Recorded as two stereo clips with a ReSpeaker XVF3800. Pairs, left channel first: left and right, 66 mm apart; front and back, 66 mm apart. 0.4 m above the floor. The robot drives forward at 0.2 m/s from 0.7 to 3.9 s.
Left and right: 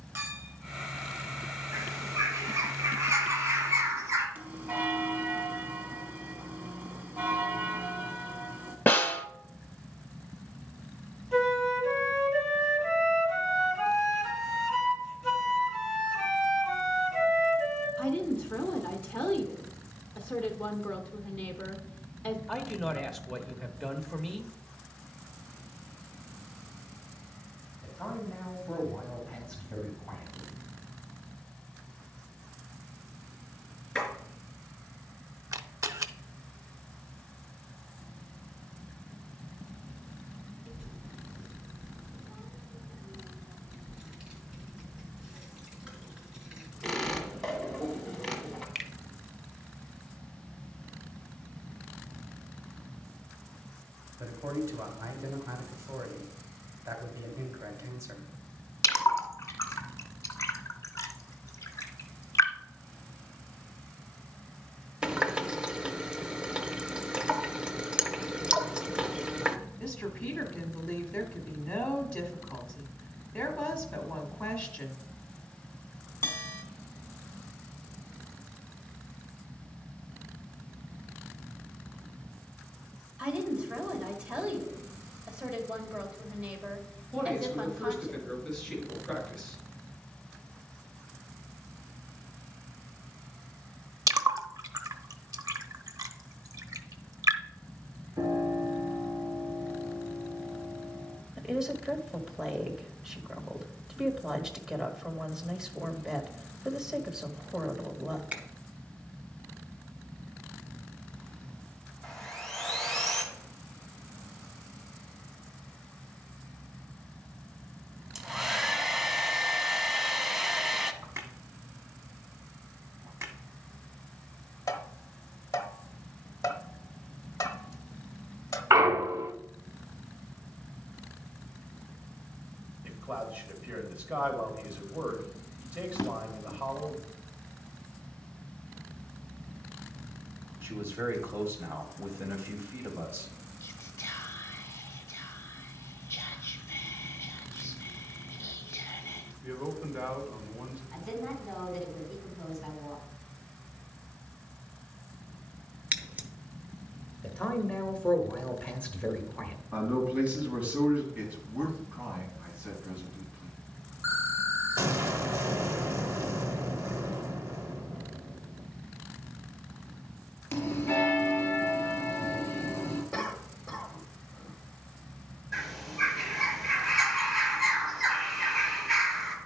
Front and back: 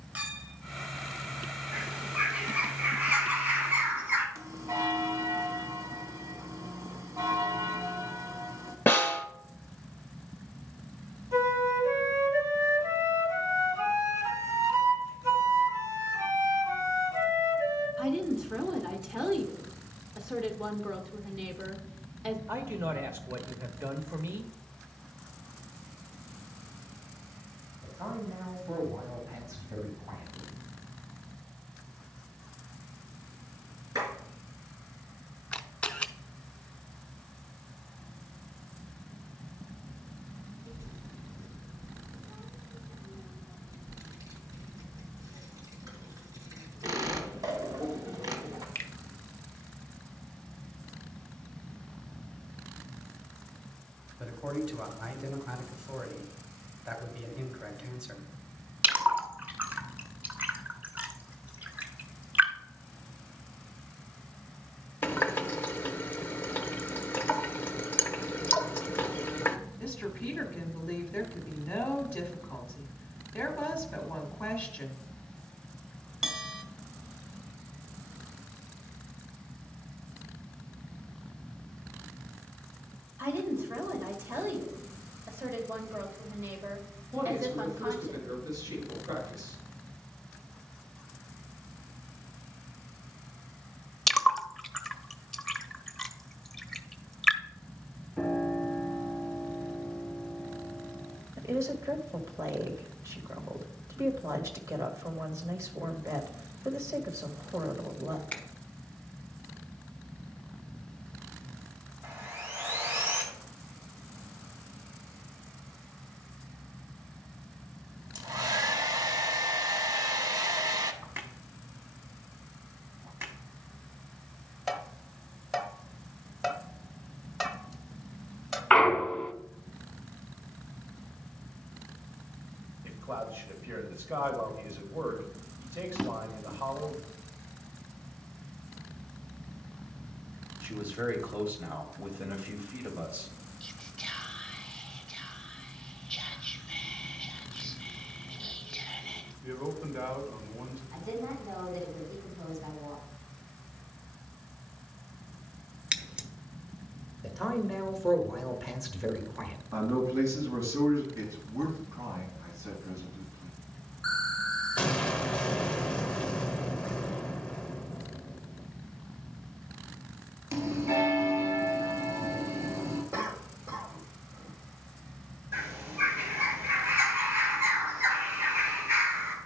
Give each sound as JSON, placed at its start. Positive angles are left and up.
{"t": 0.1, "sound": "a clink", "azimuth_deg": -125, "distance_m": 1.4}
{"t": 1.7, "sound": "a bird", "azimuth_deg": -110, "distance_m": 1.4}
{"t": 4.3, "sound": "a bell", "azimuth_deg": -145, "distance_m": 0.8}
{"t": 8.9, "sound": "a snare drum", "azimuth_deg": 45, "distance_m": 0.7}
{"t": 11.3, "sound": "a flute", "azimuth_deg": -175, "distance_m": 2.5}
{"t": 18.0, "sound": "a woman speaking", "azimuth_deg": 115, "distance_m": 1.0}
{"t": 22.5, "sound": "a man speaking", "azimuth_deg": 175, "distance_m": 1.0}
{"t": 27.8, "sound": "a man speaking", "azimuth_deg": 160, "distance_m": 2.5}
{"t": 34.0, "sound": "a clap", "azimuth_deg": 170, "distance_m": 4.5}
{"t": 35.5, "sound": "a camera shutter", "azimuth_deg": -70, "distance_m": 0.5}
{"t": 40.6, "sound": "a child speaking", "azimuth_deg": -165, "distance_m": 4.0}
{"t": 46.8, "sound": "a squeak", "azimuth_deg": 175, "distance_m": 1.4}
{"t": 48.8, "sound": "a finger snap", "azimuth_deg": 0, "distance_m": 0.7}
{"t": 54.2, "sound": "a man speaking", "azimuth_deg": -105, "distance_m": 2.0}
{"t": 58.8, "sound": "a splash", "azimuth_deg": 120, "distance_m": 1.1}
{"t": 65.0, "sound": "a running tap", "azimuth_deg": -25, "distance_m": 0.6}
{"t": 69.8, "sound": "a woman speaking", "azimuth_deg": 50, "distance_m": 1.1}
{"t": 76.2, "sound": "a bell", "azimuth_deg": 100, "distance_m": 0.9}
{"t": 83.2, "sound": "a woman speaking", "azimuth_deg": -150, "distance_m": 1.9}
{"t": 87.1, "sound": "a man speaking", "azimuth_deg": 180, "distance_m": 5.0}
{"t": 94.1, "sound": "a splash", "azimuth_deg": -85, "distance_m": 0.6}
{"t": 98.2, "sound": "a piano", "azimuth_deg": -85, "distance_m": 3.0}
{"t": 101.4, "sound": "a woman speaking", "azimuth_deg": -165, "distance_m": 1.4}
{"t": 108.3, "sound": "a finger snap", "azimuth_deg": -45, "distance_m": 1.2}
{"t": 112.0, "sound": "sawing", "azimuth_deg": 170, "distance_m": 1.7}
{"t": 118.2, "sound": "a hair dryer", "azimuth_deg": -170, "distance_m": 0.7}
{"t": 121.0, "sound": "a crack", "azimuth_deg": -125, "distance_m": 1.1}
{"t": 124.7, "sound": "tapping", "azimuth_deg": 90, "distance_m": 1.0}
{"t": 128.7, "sound": "a clunk", "azimuth_deg": -75, "distance_m": 0.6}
{"t": 132.8, "sound": "a man speaking", "azimuth_deg": -145, "distance_m": 1.9}
{"t": 135.9, "sound": "a drawer", "azimuth_deg": 80, "distance_m": 0.6}
{"t": 140.6, "sound": "a man speaking", "azimuth_deg": -125, "distance_m": 1.9}
{"t": 143.6, "sound": "whispering", "azimuth_deg": 75, "distance_m": 1.2}
{"t": 149.4, "sound": "a man speaking", "azimuth_deg": -135, "distance_m": 1.8}
{"t": 150.9, "sound": "a woman speaking", "azimuth_deg": -175, "distance_m": 3.5}
{"t": 155.9, "sound": "scissors", "azimuth_deg": -120, "distance_m": 0.6}
{"t": 157.2, "sound": "a man speaking", "azimuth_deg": 90, "distance_m": 1.3}
{"t": 159.7, "sound": "a man speaking", "azimuth_deg": -155, "distance_m": 3.0}
{"t": 161.2, "sound": "a man speaking", "azimuth_deg": -155, "distance_m": 3.5}
{"t": 164.0, "sound": "an explosion", "azimuth_deg": -70, "distance_m": 0.9}
{"t": 170.5, "sound": "a bell", "azimuth_deg": 145, "distance_m": 1.6}
{"t": 173.1, "sound": "a cough", "azimuth_deg": 165, "distance_m": 2.0}
{"t": 175.5, "sound": "a bird", "azimuth_deg": 180, "distance_m": 1.8}